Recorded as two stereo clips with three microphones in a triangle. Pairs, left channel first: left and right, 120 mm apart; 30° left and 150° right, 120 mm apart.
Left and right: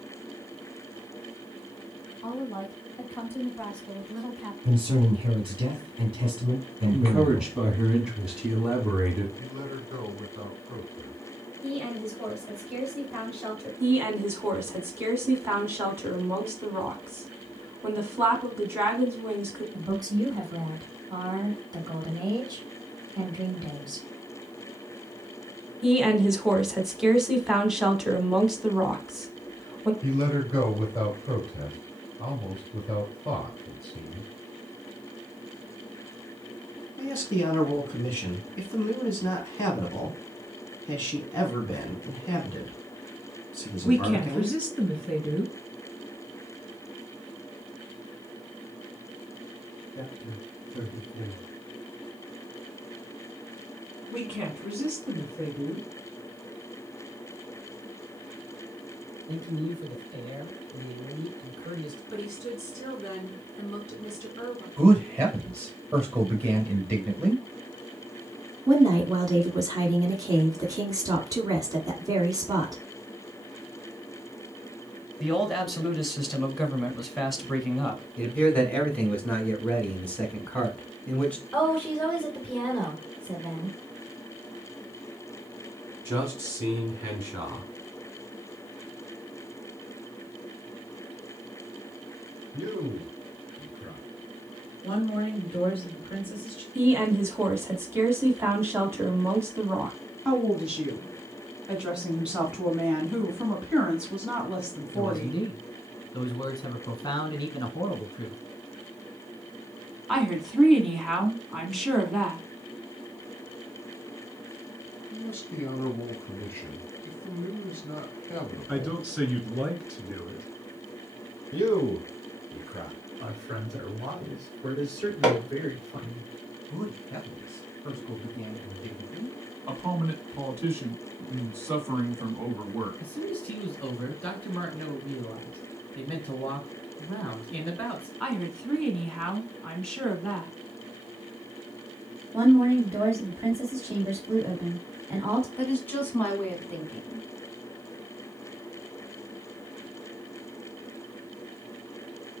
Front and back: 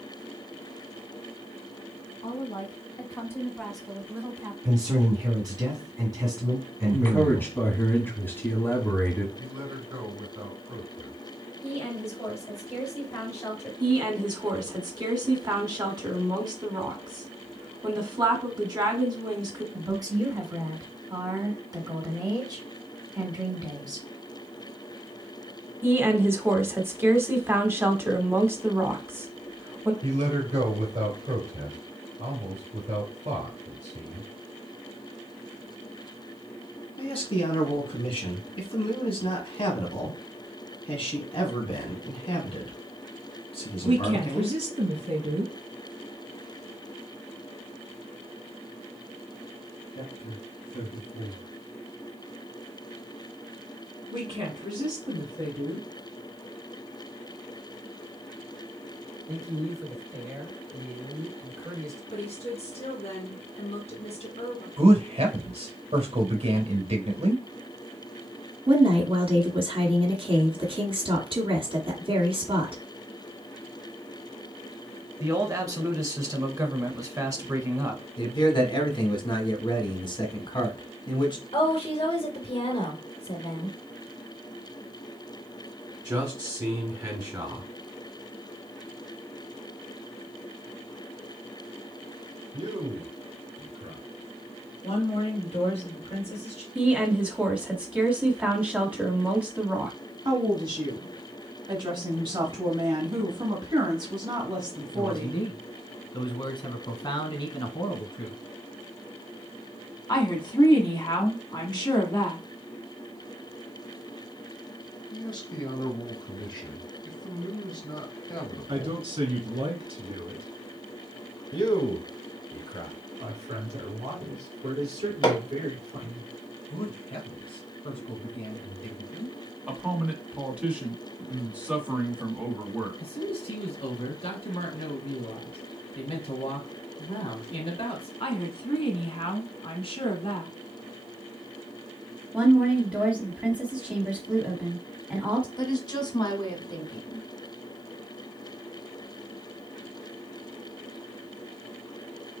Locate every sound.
2.2 s a woman speaking: 40° left, 1.5 m; by 4.5 s 165° right, 1.1 m
4.6 s a man speaking: 115° right, 2 m
6.9 s a man speaking: 15° right, 1.3 m
9.4 s a man speaking: 125° right, 1.9 m
11.6 s a woman speaking: 10° right, 2.0 m
13.8 s a woman speaking: 145° right, 1.7 m
19.7 s a woman speaking: 115° right, 1.9 m
25.8 s a woman speaking: 170° right, 1.0 m
30.0 s a man speaking: 145° right, 3 m
37.0 s a man speaking: 30° left, 2 m
43.9 s a woman speaking: 165° right, 2.5 m
50.0 s a man speaking: 40° left, 2.5 m
54.1 s a woman speaking: 160° right, 1.9 m
59.3 s a man speaking: 105° right, 1.7 m
62.1 s a woman speaking: 30° left, 2.5 m
64.8 s a man speaking: 150° right, 3 m
68.7 s a woman speaking: 140° right, 1.5 m
75.2 s a man speaking: straight behind, 1.2 m
78.2 s a man speaking: 15° left, 1.3 m
81.5 s a woman speaking: 10° left, 2.5 m
86.0 s a man speaking: 145° right, 1.9 m
92.5 s a man speaking: 145° right, 3.5 m
94.8 s a woman speaking: 20° left, 2.5 m
96.8 s a woman speaking: 90° right, 1.3 m
100.2 s a woman speaking: 165° right, 1.8 m
104.9 s a man speaking: 50° left, 1.4 m
110.1 s a woman speaking: straight ahead, 1.5 m
115.1 s a man speaking: 35° left, 1.4 m
118.7 s a man speaking: 170° right, 2 m
121.5 s a man speaking: 40° left, 1.4 m
123.2 s a man speaking: 145° right, 3 m
125.2 s hammering: 10° right, 1.9 m
126.7 s a man speaking: 35° left, 1.4 m
129.7 s a man speaking: 90° right, 1.1 m
133.0 s a man speaking: 15° left, 1.9 m
138.2 s a woman speaking: 10° left, 1.7 m
142.3 s a woman speaking: 85° right, 1.3 m
145.6 s a woman speaking: 25° left, 1.5 m